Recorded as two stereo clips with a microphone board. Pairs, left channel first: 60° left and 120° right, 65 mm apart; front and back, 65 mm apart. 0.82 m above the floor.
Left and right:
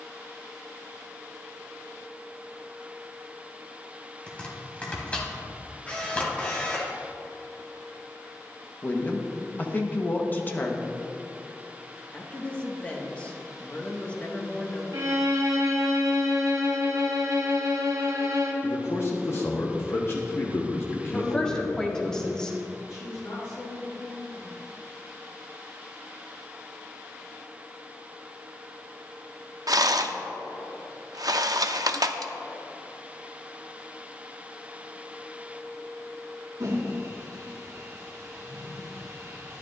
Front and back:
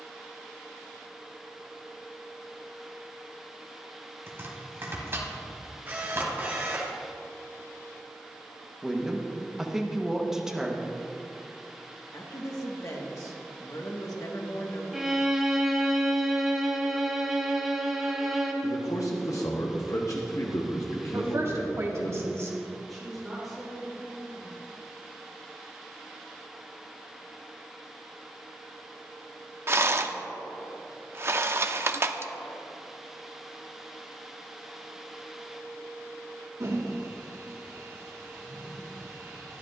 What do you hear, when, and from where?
4.3 s chopping: 130° left, 1.8 m
5.9 s a camera shutter: 130° left, 2.0 m
8.8 s a woman speaking: 100° left, 1.0 m
12.1 s a woman speaking: 5° right, 1.5 m
14.9 s a violin: 95° right, 1.3 m
18.6 s a man speaking: 20° left, 1.1 m
21.1 s a woman speaking: 140° left, 1.5 m
22.8 s a woman speaking: 90° left, 3 m
29.7 s a rattle: 130° right, 0.5 m
36.6 s a whoosh: 150° right, 2.5 m